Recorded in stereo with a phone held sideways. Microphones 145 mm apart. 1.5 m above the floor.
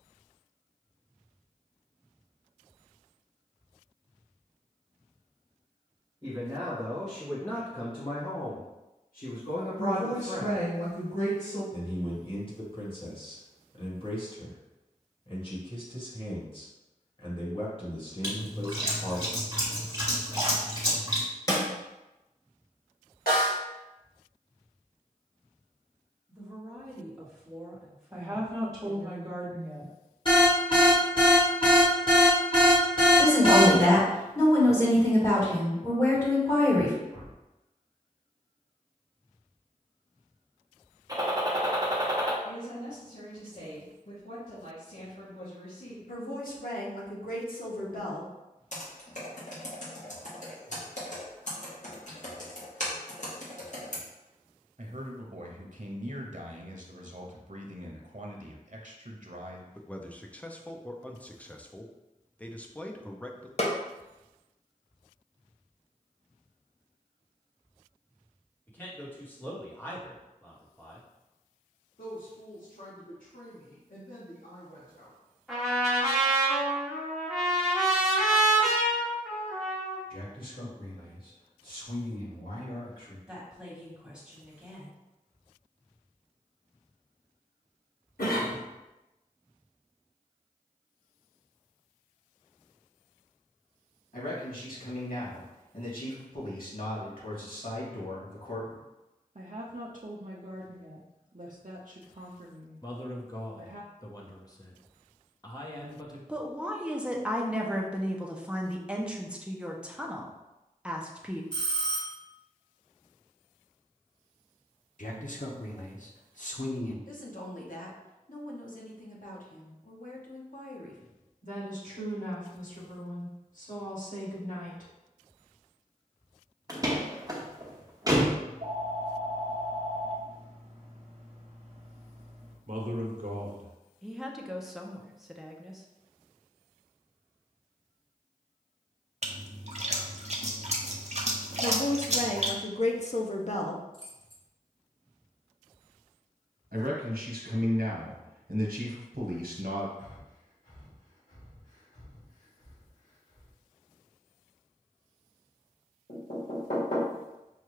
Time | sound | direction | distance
6.2 | a man speaking | 25° right (ahead or behind) | 1.4 m
9.8 | a woman speaking | 55° left (ahead or behind) | 1.7 m
11.7 | a man speaking | 40° left (ahead or behind) | 1.5 m
18.2 | a splash | 25° right (ahead or behind) | 1.7 m
21.5 | a snare drum | 25° left (ahead or behind) | 0.8 m
23.3 | a snare drum | 85° left | 1.7 m
26.3 | a woman speaking | centre (ahead or behind) | 1.2 m
28.1 | a woman speaking | 25° right (ahead or behind) | 1.3 m
30.2 | an alarm | 35° left (ahead or behind) | 1.3 m
33.2 | a woman speaking | 20° left (ahead or behind) | 1.3 m
37.0 | a whoosh | 35° left (ahead or behind) | 1.0 m
41.1 | a gunshot | 25° right (ahead or behind) | 0.9 m
42.5 | a woman speaking | 70° left (ahead or behind) | 2 m
46.1 | a woman speaking | 80° left | 1.2 m
48.7 | typing on a keyboard | 55° left (ahead or behind) | 1.2 m
54.8 | a man speaking | 60° right (ahead or behind) | 0.6 m
59.8 | a man speaking | 10° left (ahead or behind) | 0.5 m
63.6 | a snare drum | 45° left (ahead or behind) | 0.6 m
68.7 | a man speaking | 10° left (ahead or behind) | 1.2 m
72.0 | a woman speaking | 70° left (ahead or behind) | 1.1 m
75.5 | a trumpet | 5° right (ahead or behind) | 1.2 m
80.1 | a man speaking | 85° left | 2 m
83.3 | a woman speaking | 10° right (ahead or behind) | 1.5 m
88.2 | a cough | 85° left | 1.3 m
94.1 | a man speaking | 80° left | 2 m
99.3 | a woman speaking | 60° right (ahead or behind) | 0.5 m
102.8 | a man speaking | 25° left (ahead or behind) | 0.9 m
106.3 | a woman speaking | 10° right (ahead or behind) | 0.6 m
111.5 | a bell | 70° left (ahead or behind) | 1.9 m
115.0 | a man speaking | 60° left (ahead or behind) | 0.8 m
117.1 | a woman speaking | 65° left (ahead or behind) | 1.0 m
121.4 | a woman speaking | 60° left (ahead or behind) | 1.7 m
126.7 | a door slam | 25° right (ahead or behind) | 0.8 m
128.4 | a phone ringing | 45° right (ahead or behind) | 0.9 m
132.7 | a man speaking | 65° right (ahead or behind) | 0.9 m
134.0 | a woman speaking | centre (ahead or behind) | 0.6 m
139.2 | a splash | 50° right (ahead or behind) | 0.6 m
141.6 | a woman speaking | 50° left (ahead or behind) | 0.6 m
143.9 | keys jangling | 35° left (ahead or behind) | 1.2 m
146.7 | a man speaking | 80° right | 1.1 m
150.0 | breathing | 65° left (ahead or behind) | 1.6 m
156.1 | knocking | 75° left (ahead or behind) | 1.8 m